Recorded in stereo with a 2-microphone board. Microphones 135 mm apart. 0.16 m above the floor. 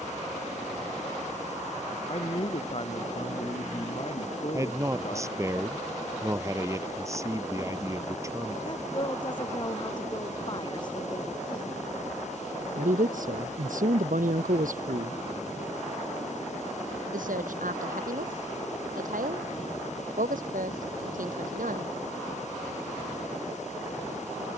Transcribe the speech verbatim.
I knew the time would come when it would be mine I had fully. not despaired, nor had I yet conceived the idea of returning. That girl doesn't know how to build fires, do they? Eddie did so, and soon the bunny uncle was free. The Search After Happiness, a tale, August first, fifteen twenty-nine.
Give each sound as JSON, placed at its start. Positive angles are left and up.
{"t": 2.1, "sound": "a man speaking", "side_deg": 45}
{"t": 4.5, "sound": "a man speaking", "side_deg": -20}
{"t": 8.7, "sound": "a woman speaking", "side_deg": 35}
{"t": 12.8, "sound": "a man speaking", "side_deg": -70}
{"t": 17.1, "sound": "a woman speaking", "side_deg": -75}